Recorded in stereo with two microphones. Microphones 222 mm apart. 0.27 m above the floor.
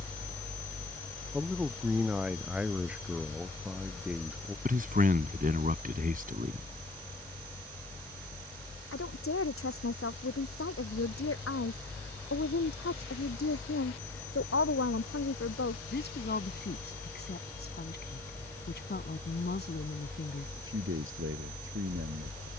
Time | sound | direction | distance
1.3 | a man speaking | 5° right (ahead or behind) | ?
4.7 | a man speaking | 40° right (ahead or behind) | ?
8.9 | a woman speaking | 75° left (ahead or behind) | ?
15.9 | a woman speaking | 50° left (ahead or behind) | ?
20.6 | a man speaking | 65° right (ahead or behind) | ?